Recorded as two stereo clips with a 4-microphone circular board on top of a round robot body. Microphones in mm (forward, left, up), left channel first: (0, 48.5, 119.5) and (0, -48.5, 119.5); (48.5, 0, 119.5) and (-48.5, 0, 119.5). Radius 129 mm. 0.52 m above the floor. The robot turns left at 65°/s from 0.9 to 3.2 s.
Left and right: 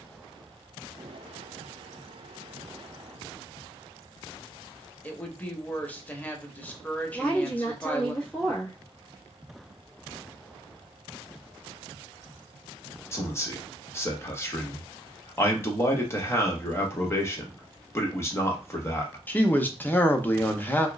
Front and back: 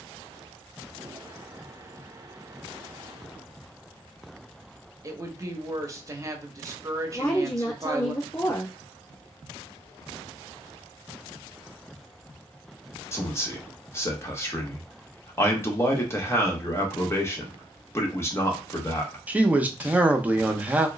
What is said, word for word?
It would be worse to have a discouraging answer. Why did you not tell me before? Excellency, said Pastrini, I am delighted to have your approbation, but it was not for that. She was terribly unhappy.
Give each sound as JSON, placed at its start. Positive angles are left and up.
{"t": 5.0, "sound": "a woman speaking", "azimuth_deg": 155, "distance_m": 0.9}
{"t": 7.1, "sound": "a woman speaking", "azimuth_deg": 15, "distance_m": 1.1}
{"t": 13.1, "sound": "a man speaking", "azimuth_deg": 45, "distance_m": 1.1}
{"t": 19.3, "sound": "a man speaking", "azimuth_deg": 130, "distance_m": 0.7}